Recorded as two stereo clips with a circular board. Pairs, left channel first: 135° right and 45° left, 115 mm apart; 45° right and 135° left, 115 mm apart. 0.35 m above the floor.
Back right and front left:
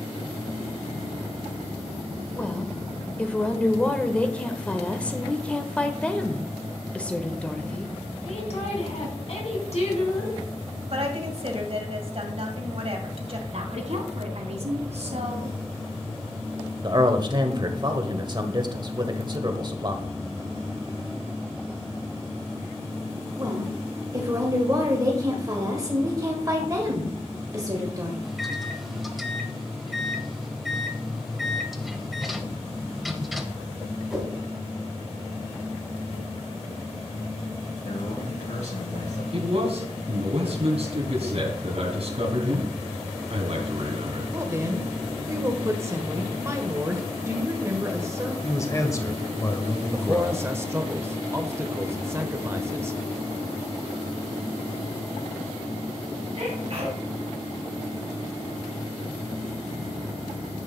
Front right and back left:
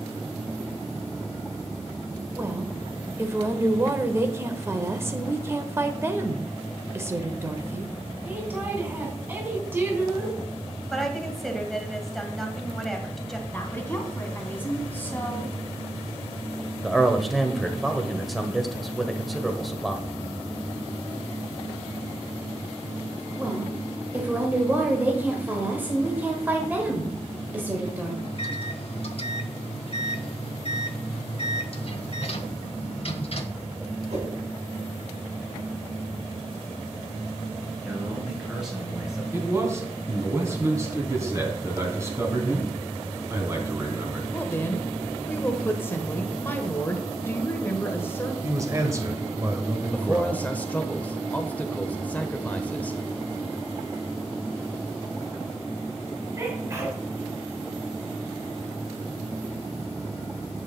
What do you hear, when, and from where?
2.3 s a woman speaking: 160° left, 1.0 m
8.2 s a woman speaking: 155° right, 3 m
10.9 s a woman speaking: 40° left, 2 m
13.5 s a woman speaking: 25° left, 2 m
16.8 s a man speaking: 45° left, 1.3 m
23.4 s a woman speaking: 75° left, 1.5 m
28.2 s a microwave: 45° right, 1.0 m
34.1 s a whoosh: 130° left, 2.5 m
37.8 s a man speaking: 140° right, 5 m
39.3 s a man speaking: 70° left, 2.5 m
44.3 s a woman speaking: 5° left, 1.5 m
48.4 s a man speaking: straight behind, 1.5 m
49.9 s a man speaking: 10° left, 0.9 m
56.4 s a sneeze: 75° left, 2 m